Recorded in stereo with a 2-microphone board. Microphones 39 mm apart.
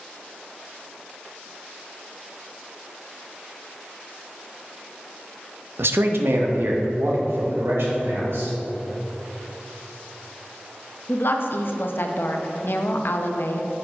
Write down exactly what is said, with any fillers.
A strange man appeared, walking from the direction of the house. Two blocks east was that dark, narrow alleyway.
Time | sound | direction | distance
5.8 | a man speaking | 65° right (ahead or behind) | 0.6 m
11.1 | a woman speaking | 60° left (ahead or behind) | 0.8 m